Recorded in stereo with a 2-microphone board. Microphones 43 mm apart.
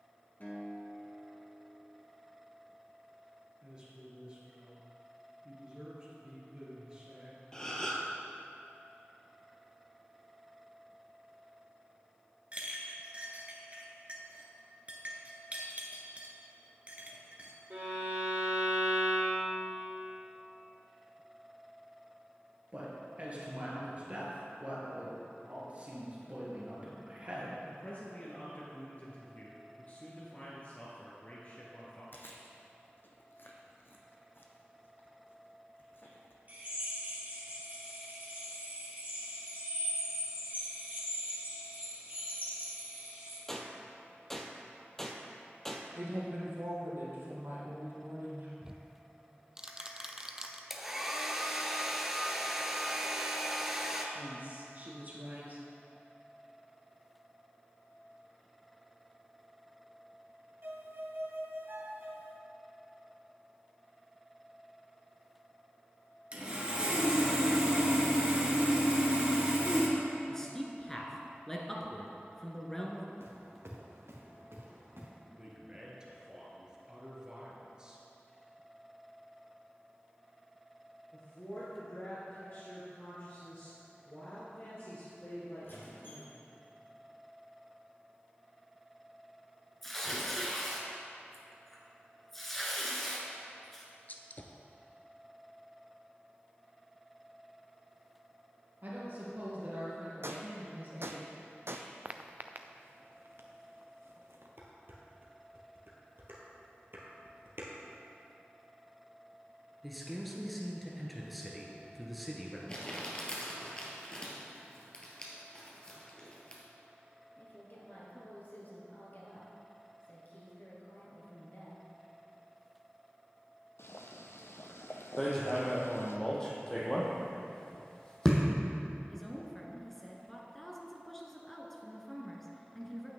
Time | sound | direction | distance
0.4 | a guitar | 40° left (ahead or behind) | 1.3 m
3.6 | a man speaking | 25° right (ahead or behind) | 2.5 m
7.5 | a gasp | 20° left (ahead or behind) | 1.0 m
12.5 | a clink | 30° right (ahead or behind) | 1.1 m
17.7 | a violin | 60° right (ahead or behind) | 3 m
22.7 | a man speaking | 35° right (ahead or behind) | 2.5 m
27.7 | a man speaking | 35° left (ahead or behind) | 1.4 m
32.1 | chewing | 60° left (ahead or behind) | 1.1 m
36.5 | a drill | 40° right (ahead or behind) | 2 m
43.5 | a gunshot | 5° left (ahead or behind) | 0.8 m
46.0 | a woman speaking | 65° right (ahead or behind) | 3 m
48.6 | ticking | 10° right (ahead or behind) | 0.6 m
50.7 | a hair dryer | 10° right (ahead or behind) | 0.8 m
54.1 | a woman speaking | 45° right (ahead or behind) | 1.9 m
60.6 | a violin | 55° right (ahead or behind) | 0.9 m
66.3 | sawing | 30° right (ahead or behind) | 1.7 m
70.3 | a man speaking | 10° left (ahead or behind) | 1.1 m
73.2 | footsteps | 70° right (ahead or behind) | 1.6 m
75.3 | a man speaking | 20° right (ahead or behind) | 1.8 m
81.1 | a woman speaking | 50° left (ahead or behind) | 2.5 m
85.6 | a squeak | 50° left (ahead or behind) | 2.5 m
89.8 | tearing paper | 10° left (ahead or behind) | 1.5 m
94.1 | a gunshot | 40° left (ahead or behind) | 0.6 m
98.8 | a woman speaking | 55° right (ahead or behind) | 3 m
100.2 | a gunshot | 75° right (ahead or behind) | 0.7 m
102.0 | footsteps | 30° right (ahead or behind) | 0.5 m
104.6 | dishes clattering | 60° right (ahead or behind) | 1.6 m
109.8 | a man speaking | centre (ahead or behind) | 1.5 m
112.7 | crumpling | 20° left (ahead or behind) | 1.6 m
117.4 | a woman speaking | 50° left (ahead or behind) | 2 m
123.8 | boiling | 75° left (ahead or behind) | 0.7 m
125.2 | hammering | 15° left (ahead or behind) | 1.5 m
129.1 | a woman speaking | 5° left (ahead or behind) | 1.1 m